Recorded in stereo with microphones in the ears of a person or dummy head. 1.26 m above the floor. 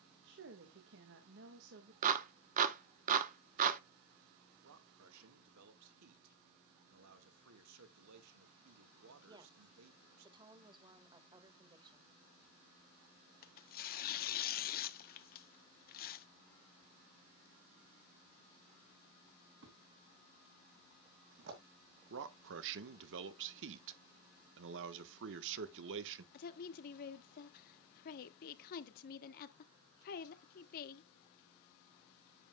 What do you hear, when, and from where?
0.2 s a woman speaking: 60° right (ahead or behind), 1.7 m
2.0 s a clap: 40° right (ahead or behind), 0.9 m
4.6 s a man speaking: 75° right (ahead or behind), 1.6 m
9.3 s a woman speaking: 25° right (ahead or behind), 1.8 m
13.4 s tearing paper: 45° left (ahead or behind), 0.6 m
19.6 s a thud: 60° right (ahead or behind), 2.5 m
22.1 s a man speaking: 65° right (ahead or behind), 1.1 m
26.3 s a woman speaking: 55° left (ahead or behind), 1.0 m